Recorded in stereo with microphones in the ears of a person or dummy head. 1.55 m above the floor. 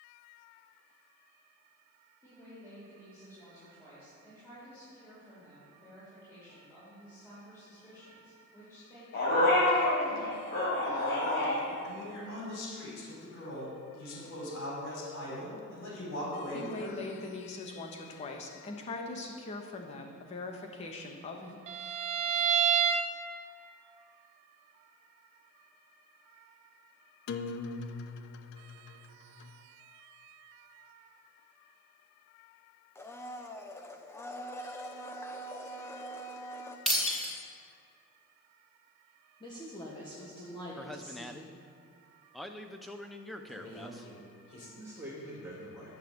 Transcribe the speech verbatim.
He waylaid the nieces once or twice and tried to secure from them verification of his somber suspicions, which they When you're on the streets with the girl, do you suppose I'll rest idle and let you walk away with her? He waylaid the nieces once or twice and tried to secure from them a verification of Missus Levis was delighted. Her husband added, I leave the children in your care, Bess. His persuaded the Reverend White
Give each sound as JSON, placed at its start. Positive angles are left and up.
{"t": 2.2, "sound": "a woman speaking", "side_deg": 20, "distance_m": 5.5}
{"t": 9.1, "sound": "a dog barking", "side_deg": 55, "distance_m": 4.5}
{"t": 11.8, "sound": "a man speaking", "side_deg": 85, "distance_m": 5.0}
{"t": 16.5, "sound": "a woman speaking", "side_deg": 35, "distance_m": 1.3}
{"t": 21.7, "sound": "a violin", "side_deg": -35, "distance_m": 0.8}
{"t": 27.3, "sound": "a guitar", "side_deg": 70, "distance_m": 0.8}
{"t": 33.0, "sound": "a blender", "side_deg": 10, "distance_m": 0.8}
{"t": 36.9, "sound": "breaking glass", "side_deg": 5, "distance_m": 2.5}
{"t": 39.4, "sound": "a woman speaking", "side_deg": 20, "distance_m": 1.5}
{"t": 40.8, "sound": "a man speaking", "side_deg": 0, "distance_m": 0.6}
{"t": 43.5, "sound": "a man speaking", "side_deg": 40, "distance_m": 4.5}
{"t": 44.8, "sound": "a man speaking", "side_deg": -5, "distance_m": 2.5}